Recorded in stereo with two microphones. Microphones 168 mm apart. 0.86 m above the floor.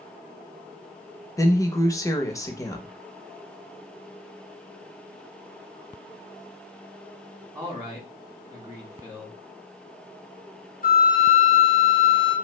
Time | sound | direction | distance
1.4 | a woman speaking | 20° left (ahead or behind) | 0.6 m
7.5 | a man speaking | 20° right (ahead or behind) | 1.6 m
10.8 | a flute | 55° left (ahead or behind) | 0.6 m